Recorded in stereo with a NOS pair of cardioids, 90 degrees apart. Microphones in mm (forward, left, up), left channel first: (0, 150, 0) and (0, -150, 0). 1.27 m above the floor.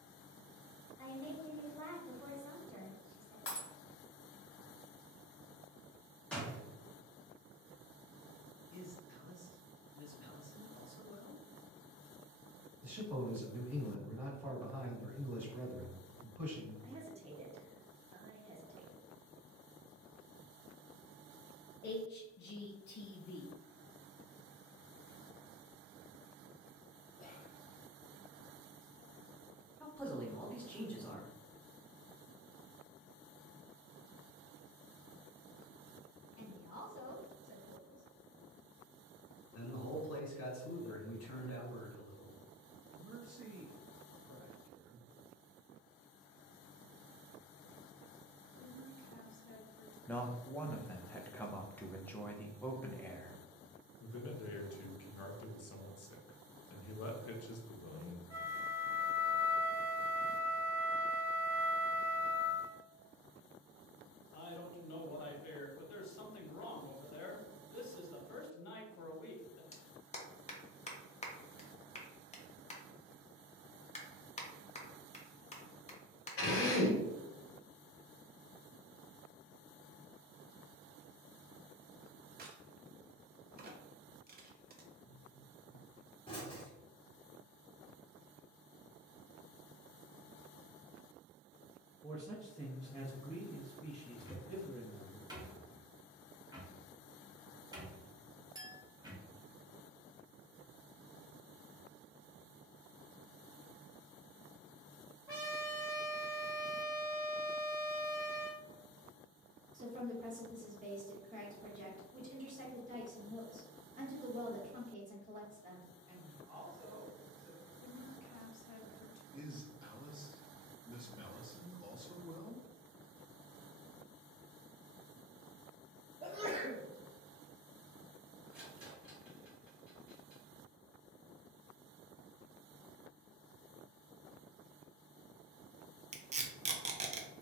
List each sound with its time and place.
1.0 s a woman speaking: straight ahead, 1.4 m
3.5 s breaking glass: 45° left, 1.2 m
6.3 s a door slam: 5° left, 1.0 m
8.7 s a man speaking: 50° left, 0.8 m
12.8 s a man speaking: 5° right, 1.5 m
16.8 s a woman speaking: 20° right, 1.0 m
21.8 s a woman speaking: 40° left, 0.5 m
27.2 s whispering: 30° left, 0.5 m
29.8 s a man speaking: 5° left, 1.1 m
36.4 s a woman speaking: 55° left, 1.2 m
39.5 s a man speaking: 60° left, 1.2 m
42.9 s a man speaking: 50° right, 0.7 m
48.6 s a woman speaking: 40° left, 0.8 m
50.1 s a man speaking: 5° left, 0.6 m
54.0 s a man speaking: 55° left, 0.7 m
58.3 s a flute: 5° right, 1.3 m
64.3 s a man speaking: 65° left, 1.0 m
69.7 s a clap: 20° left, 0.7 m
76.4 s a drill: 50° left, 1.0 m
82.4 s a crack: 30° right, 0.7 m
85.0 s a pop: 15° left, 1.3 m
92.0 s a man speaking: straight ahead, 0.8 m
94.2 s a cupboard door: 15° right, 1.0 m
98.5 s a clink: 15° right, 0.8 m
105.3 s a trumpet: 10° right, 1.5 m
109.7 s a woman speaking: 25° right, 1.0 m
116.1 s a woman speaking: 15° right, 1.6 m
117.8 s a woman speaking: 60° left, 0.5 m
119.3 s a man speaking: 15° right, 1.0 m
126.2 s a sneeze: 20° right, 0.9 m
128.5 s a rattle: 5° right, 1.4 m
136.1 s tape being pulled: 25° right, 0.5 m